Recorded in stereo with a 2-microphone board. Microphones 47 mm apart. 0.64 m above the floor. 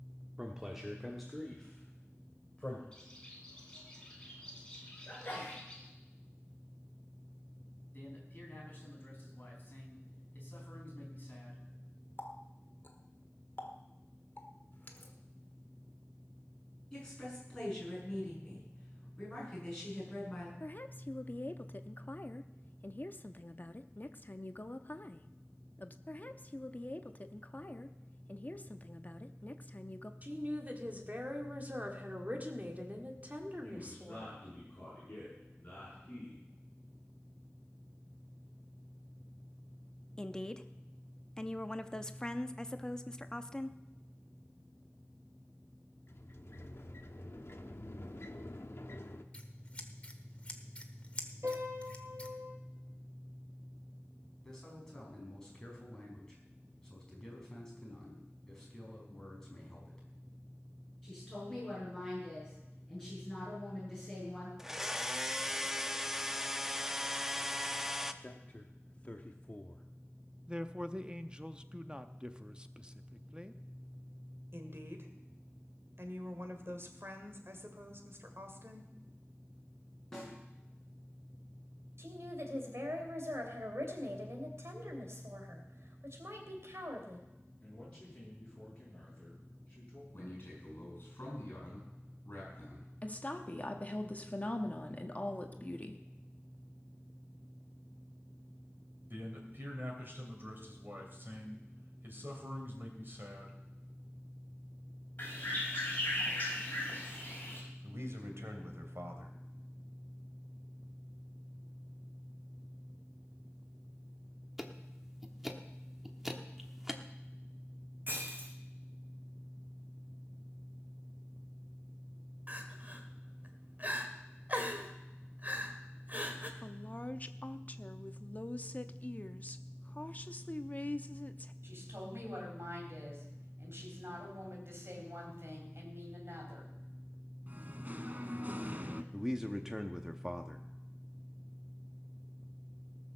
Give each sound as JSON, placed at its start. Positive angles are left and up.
{"t": 0.4, "sound": "a man speaking", "side_deg": -20, "distance_m": 1.2}
{"t": 2.9, "sound": "a bird", "side_deg": 20, "distance_m": 2.5}
{"t": 5.1, "sound": "a sneeze", "side_deg": 40, "distance_m": 8.5}
{"t": 7.9, "sound": "a man speaking", "side_deg": 35, "distance_m": 5.0}
{"t": 12.2, "sound": "a running tap", "side_deg": 45, "distance_m": 1.4}
{"t": 16.9, "sound": "a woman speaking", "side_deg": 15, "distance_m": 7.0}
{"t": 20.6, "sound": "a woman speaking", "side_deg": 40, "distance_m": 0.6}
{"t": 26.1, "sound": "a woman speaking", "side_deg": 35, "distance_m": 0.8}
{"t": 30.2, "sound": "a woman speaking", "side_deg": -35, "distance_m": 1.9}
{"t": 33.6, "sound": "a man speaking", "side_deg": 35, "distance_m": 7.5}
{"t": 40.2, "sound": "a woman speaking", "side_deg": 15, "distance_m": 0.6}
{"t": 46.1, "sound": "a sliding door", "side_deg": 60, "distance_m": 0.9}
{"t": 49.3, "sound": "scissors", "side_deg": 25, "distance_m": 1.3}
{"t": 51.4, "sound": "a piano", "side_deg": -85, "distance_m": 4.0}
{"t": 54.4, "sound": "a man speaking", "side_deg": 10, "distance_m": 5.0}
{"t": 61.0, "sound": "a woman speaking", "side_deg": 15, "distance_m": 7.0}
{"t": 64.6, "sound": "a blender", "side_deg": -10, "distance_m": 0.6}
{"t": 68.2, "sound": "a man speaking", "side_deg": 35, "distance_m": 0.9}
{"t": 70.5, "sound": "a man speaking", "side_deg": -20, "distance_m": 0.6}
{"t": 74.5, "sound": "a woman speaking", "side_deg": -60, "distance_m": 2.0}
{"t": 80.1, "sound": "a snare drum", "side_deg": 10, "distance_m": 6.5}
{"t": 82.0, "sound": "a woman speaking", "side_deg": -70, "distance_m": 3.0}
{"t": 87.6, "sound": "a man speaking", "side_deg": 25, "distance_m": 8.5}
{"t": 90.1, "sound": "a man speaking", "side_deg": 45, "distance_m": 7.0}
{"t": 93.0, "sound": "a woman speaking", "side_deg": 30, "distance_m": 1.3}
{"t": 99.1, "sound": "a man speaking", "side_deg": -50, "distance_m": 3.0}
{"t": 105.2, "sound": "a bird", "side_deg": 35, "distance_m": 4.5}
{"t": 107.8, "sound": "a man speaking", "side_deg": -70, "distance_m": 3.0}
{"t": 114.6, "sound": "ticking", "side_deg": -5, "distance_m": 1.0}
{"t": 118.1, "sound": "breaking glass", "side_deg": -40, "distance_m": 2.5}
{"t": 122.5, "sound": "crying", "side_deg": -35, "distance_m": 1.5}
{"t": 126.6, "sound": "a woman speaking", "side_deg": 35, "distance_m": 0.7}
{"t": 131.6, "sound": "a woman speaking", "side_deg": -60, "distance_m": 4.0}
{"t": 137.5, "sound": "singing", "side_deg": -40, "distance_m": 0.8}
{"t": 139.1, "sound": "a man speaking", "side_deg": -10, "distance_m": 0.6}